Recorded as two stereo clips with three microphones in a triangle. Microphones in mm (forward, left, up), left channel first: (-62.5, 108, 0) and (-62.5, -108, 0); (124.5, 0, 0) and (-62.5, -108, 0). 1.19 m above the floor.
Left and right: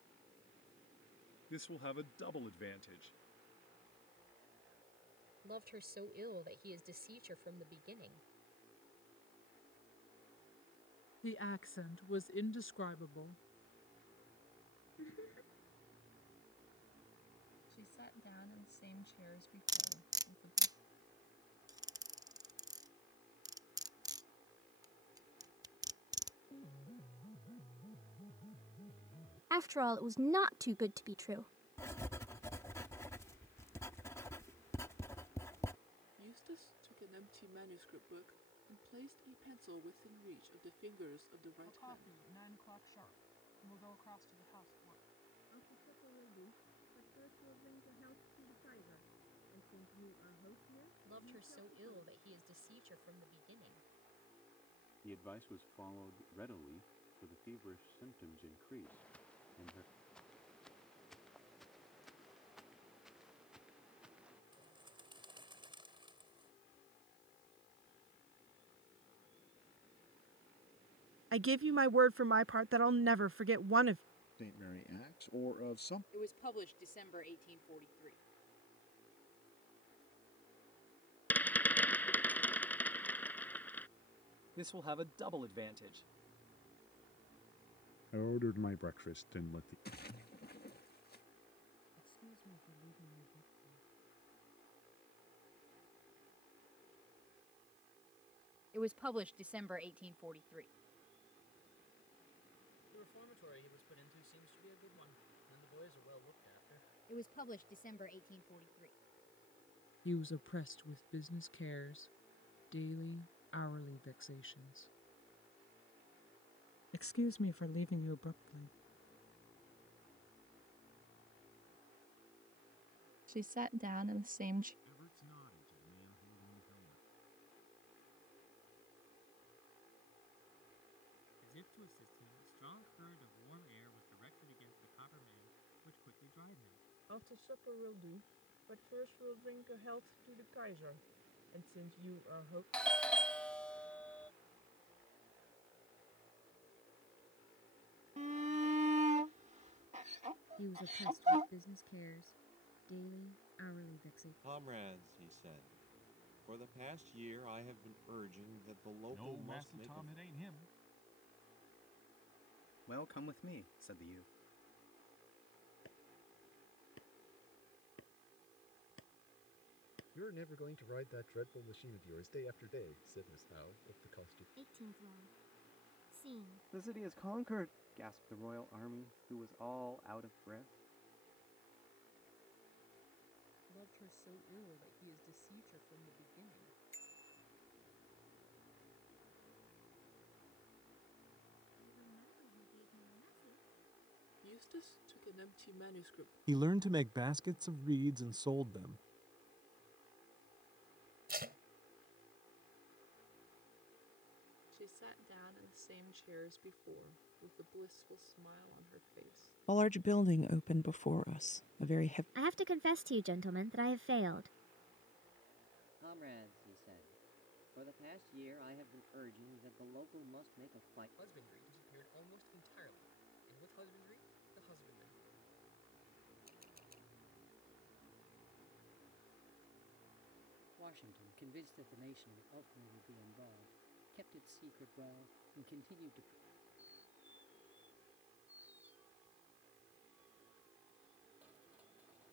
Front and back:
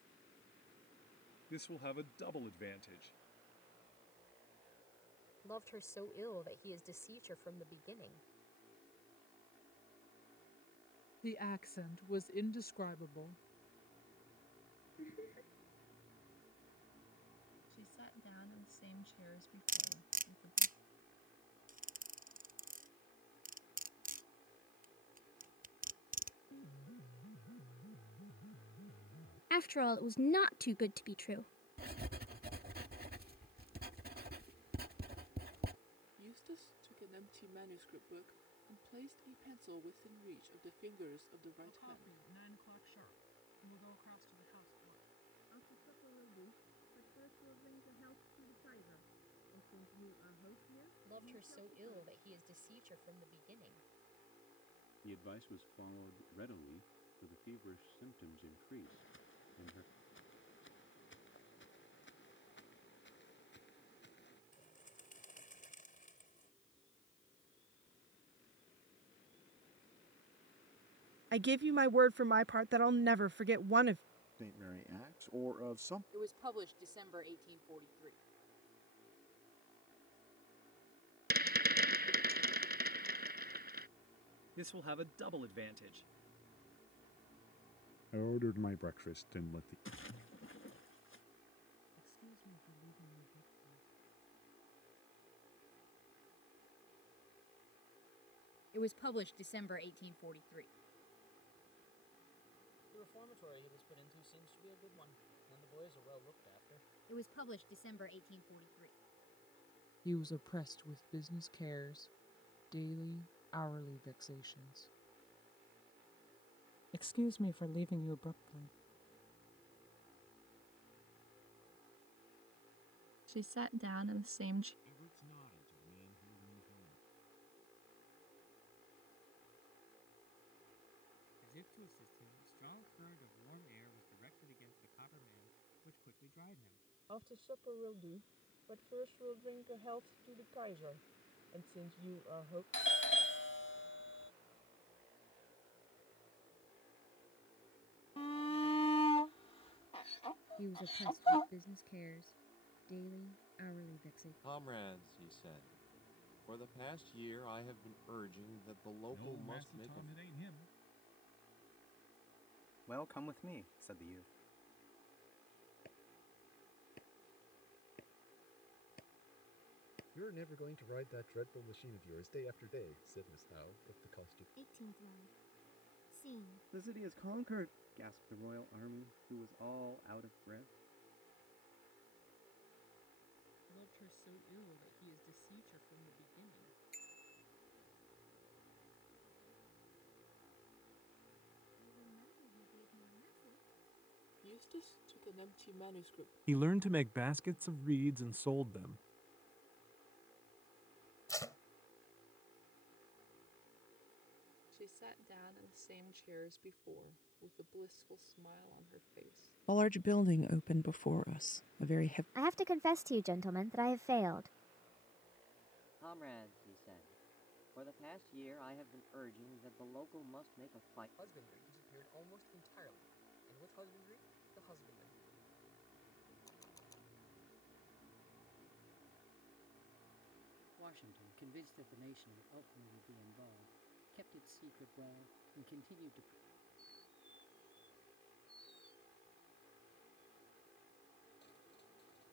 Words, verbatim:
This will have a double advantage. Loved her so ill that he has deceived her from the beginning. The accent was indescribable. She sat down in the same chair as before, with the book. After all, it was not too good to be true. Eustace took an empty manuscript book and placed a pencil within reach of the fingers of the right hand. Coffee, nine o'clock sharp. We'll go across to the house at once. After supper will do, but first we'll bring the health to the Kaiser. And since you are host here... Loved her so ill that he has deceived her from the beginning. The advice was followed readily, for the feverish symptoms increased, and her... I give you my word for my part that I'll never forget one of Saint Mary Acts, or of some... It was published December eighteen forty-three. This will have a double advantage. I ordered my breakfast and let the... Excuse me for leaving my book, please. It was published December eighteen forty-three. The reformatory he was put into seems to be a good one, and the boys are well looked after. It was published December eighteen forty-three. He was oppressed with business cares, daily, hourly vexations. Excuse me for leaving you abruptly. She sat down in the same chair. Everett's nodded to the man holding his hand. As if to assist him, a strong current of warm air was directed against the copper man, which quickly dried him. After supper will do, but first we'll drink a health to the Kaiser. And since you are hope... He was oppressed with business cares, daily, hourly vexation. Comrades, he said, for the past year I have been urging that the local no, must Master make Tom, a... it ain't him. Well, come with me, said the youth. You're never going to ride that dreadful machine of yours day after day, said Miss Howe of the costume. eighteenth round. Scene. The city is conquered, gasped the royal army, who was all out of breath. Loved her so ill that he has deceived her from the beginning. Eustace took an empty manuscript. He learned to make baskets of reeds and sold them. She sat down in the same chair as before, with a blissful smile on her face. A large building opened before us, a very heavy... I have to confess to you, gentlemen, that I have failed. Comrades, he said, for the past year I have been urging that the local must make a fight. Husbandry disappeared almost entirely, and with husbandry, the husbandman. Washington, convinced that the nation would ultimately be involved, kept its secret well, and continued to...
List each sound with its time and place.
1.5 s a man speaking: 65° left
5.4 s a woman speaking: 45° right
11.2 s a woman speaking: 75° left
15.0 s laughter: 80° left
17.7 s a woman speaking: 55° left
19.7 s cutlery clinking: 155° right
26.5 s a piano: 25° left
29.5 s a woman speaking: 15° right
31.8 s writing: 170° left
36.2 s a woman speaking: 110° right
41.6 s a woman speaking: 15° left
45.5 s a woman speaking: 55° left
51.0 s a woman speaking: 100° right
55.0 s a man speaking: 10° left
58.8 s footsteps: 5° left; by 64.4 s 5° right
64.5 s a bird: 20° right
71.3 s a woman speaking: 110° right
74.4 s a man speaking: 135° left
76.1 s a woman speaking: 140° left
81.3 s a rattle: 170° left
84.6 s a man speaking: 160° right
88.1 s a man speaking: 65° left
89.8 s a splash: 50° left
92.0 s a woman speaking: 25° left
98.7 s a woman speaking: 5° right
102.9 s a man speaking: 95° left
107.1 s a woman speaking: 40° left
110.0 s a woman speaking: 100° left
116.9 s a woman speaking: 95° left
123.3 s a woman speaking: 140° right
124.8 s a man speaking: 85° left
131.4 s a man speaking: 75° left
137.1 s a woman speaking: 85° right
142.7 s a doorbell: 5° left
148.2 s a shout: 35° right
150.6 s a woman speaking: 75° left
154.4 s a man speaking: 35° right
159.1 s a man speaking: straight ahead
162.9 s a man speaking: 110° left
165.8 s chopping: 75° left
170.2 s a man speaking: 65° left
174.6 s a woman speaking: 25° right
176.7 s a man speaking: 175° right
183.7 s a woman speaking: 15° left
186.9 s a bicycle bell: 75° left
191.8 s a woman speaking: 80° left
194.4 s a woman speaking: 90° left
196.5 s a man speaking: 85° right
201.3 s tape being pulled: 45° right
204.7 s a woman speaking: 110° right
209.7 s a woman speaking: 55° left
212.3 s a woman speaking: 75° right
216.0 s a man speaking: 55° right
221.2 s a man speaking: 105° left
226.5 s a camera shutter: 45° right
230.8 s a man speaking: 130° right
236.4 s a squeak: 5° right